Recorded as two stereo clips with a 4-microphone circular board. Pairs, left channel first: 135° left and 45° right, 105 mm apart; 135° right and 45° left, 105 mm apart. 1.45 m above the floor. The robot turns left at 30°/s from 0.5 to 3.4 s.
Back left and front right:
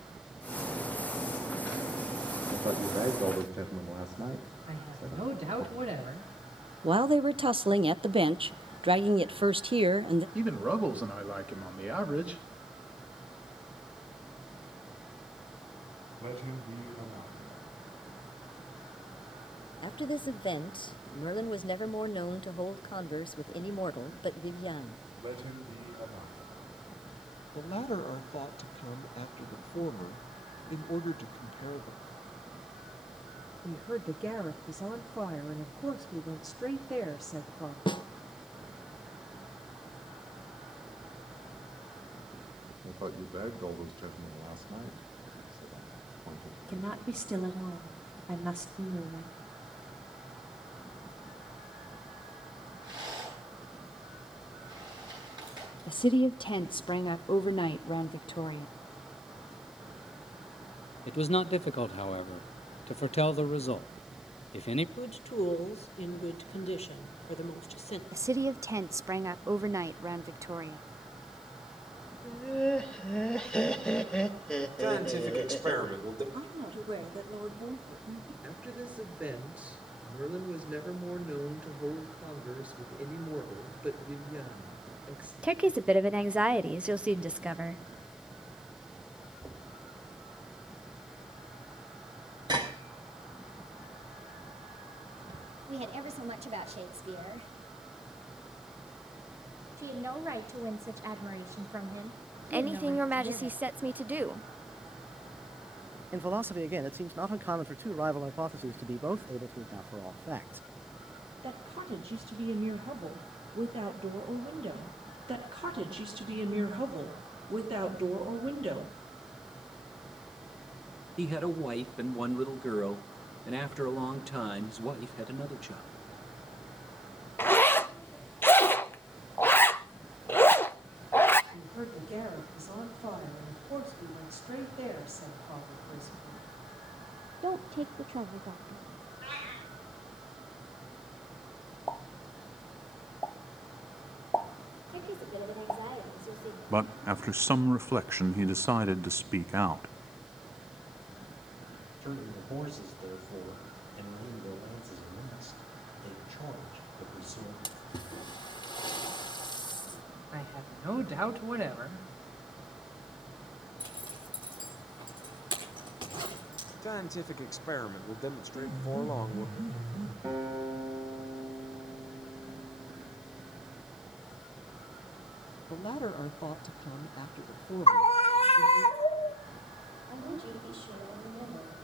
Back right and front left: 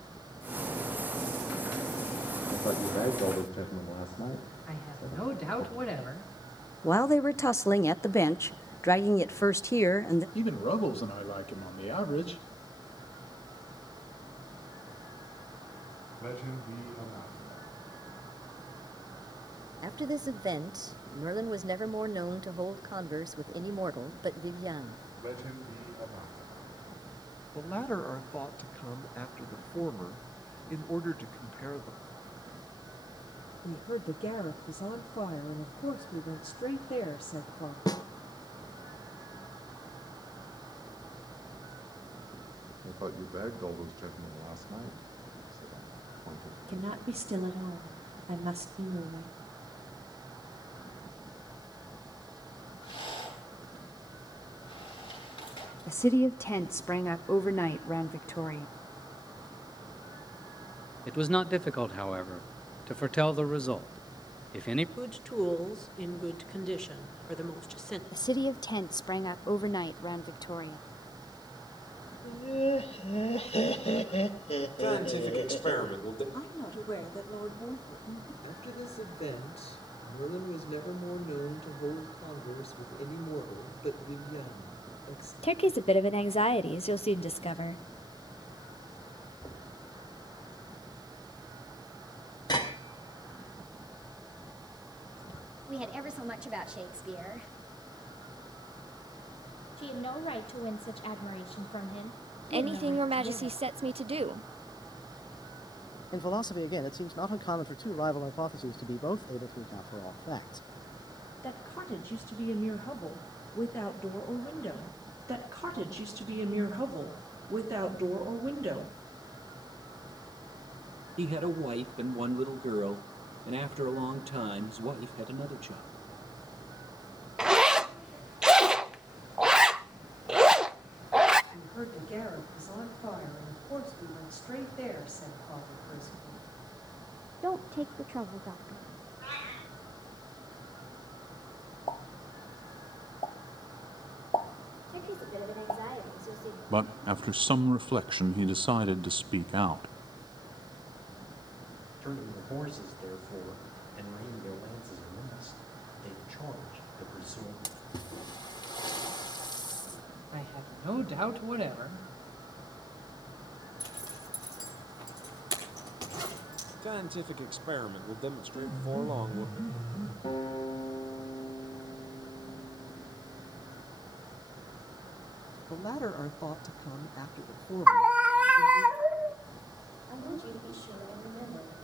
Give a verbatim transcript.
I thought you ragged all those gentlemen last night. I have no doubt whatever. While they were tussling at the bench, dragging it first here and even Ruggles and I like him on the average. Let him be allowed. After this event, Merlin was never more known to hold converse with any mortal but Viviane. Let him be allowed. The latter are thought to come after the former in order to compare them. We heard the garret was on fire, and of course we went straight there, said Fox. I thought you bagged all those gentlemen last night, said I, pointing. Cannot be still a while. I must be moving. A city of tents sprang up overnight round Victoria. It was not difficult, however, to foretell the result. If any good tools in good condition are the most essential. A city of tents sprang up overnight round Victoria. Scientific experiment will do. I'm not aware that Lord Montfort. After this event, Merlin was never more known to hold converse with any mortal but Viviane. Turkey's a bit of an anxiety, as you'll soon discover. We had ever so much about Shakespeare. She had no right to win such admiration from him. Anything your majesty sets me to do. In philosophy, again, it seems not uncommon for two rival hypotheses to be both able to account for all facts. That cottage used to be a mere hovel, without door or window. That cottage used to be a mere hovel, without door or window. He had a wife and one little girl, and after a long time, his wife had another child. We heard the garret was on fire, and of course we went straight there, said Father Christopher. Don't take the trouble, Doctor. Turkey's a bit of an anxiety, as you'll see. But after some reflection, he decided to speak out. Turning the horses, therefore, and laying their lances in rest, they charged the pursuer. I have no doubt whatever. Scientific experiment will demonstrate before long. The latter are thought to come after the former. I want you to be sure I remember.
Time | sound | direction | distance
2.5 | a man speaking | 75° right | 2.5 m
4.7 | a man speaking | 55° right | 3.5 m
6.8 | a woman speaking | 75° right | 0.7 m
10.3 | a man speaking | 125° right | 2.5 m
16.2 | a man speaking | 60° right | 8.5 m
19.8 | a woman speaking | 95° left | 0.6 m
25.2 | a man speaking | 15° right | 6 m
27.5 | a man speaking | 150° left | 1.2 m
33.6 | a woman speaking | 135° right | 1.1 m
37.9 | a snare drum | 175° left | 0.8 m
42.8 | a man speaking | 5° right | 2.5 m
46.7 | a woman speaking | 30° left | 1.8 m
52.8 | a rattle | 90° right | 10 m
55.9 | a woman speaking | 165° left | 0.7 m
61.1 | a man speaking | 145° left | 0.6 m
65.0 | a woman speaking | 140° left | 1.7 m
68.1 | a woman speaking | 100° right | 0.5 m
72.2 | laughter | 140° right | 2 m
74.8 | a man speaking | 95° right | 5 m
76.3 | a woman speaking | 75° right | 3 m
78.4 | a woman speaking | 120° right | 4.5 m
85.4 | a woman speaking | 125° right | 1.0 m
89.4 | knocking | 90° right | 3 m
95.7 | a woman speaking | 35° right | 2.5 m
99.8 | a woman speaking | 110° right | 1.7 m
102.5 | a woman speaking | 30° left | 0.5 m
106.1 | a man speaking | 110° right | 0.5 m
111.4 | a woman speaking | 70° right | 2 m
115.3 | a woman speaking | 10° right | 3 m
121.2 | a man speaking | 45° left | 1.1 m
127.4 | a zipper | 120° left | 0.6 m
131.5 | a woman speaking | 55° right | 9.5 m
137.4 | a woman speaking | 25° right | 0.5 m
139.2 | a cat meowing | 75° right | 9.5 m
141.9 | a pop | 155° right | 0.7 m
144.9 | a woman speaking | 5° right | 6.5 m
146.7 | a man speaking | 20° left | 0.6 m
152.0 | a man speaking | 30° right | 6 m
157.7 | a splash | straight behind | 1.5 m
160.3 | a man speaking | 20° left | 1.9 m
163.8 | a zipper | 5° right | 5 m
166.8 | a man speaking | 80° left | 0.8 m
168.5 | a piano | 60° right | 4 m
170.2 | a guitar | 100° right | 3.5 m
175.7 | a man speaking | 175° left | 0.8 m
177.9 | a scream | 125° left | 1.2 m
180.1 | a woman speaking | 15° right | 8 m